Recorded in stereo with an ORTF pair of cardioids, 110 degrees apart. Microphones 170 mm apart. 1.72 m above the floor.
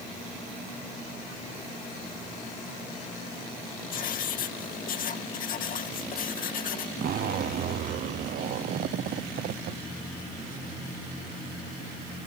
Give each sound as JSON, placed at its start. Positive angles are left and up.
{"t": 3.9, "sound": "writing", "azimuth_deg": 55}
{"t": 7.0, "sound": "a zipper", "azimuth_deg": -60}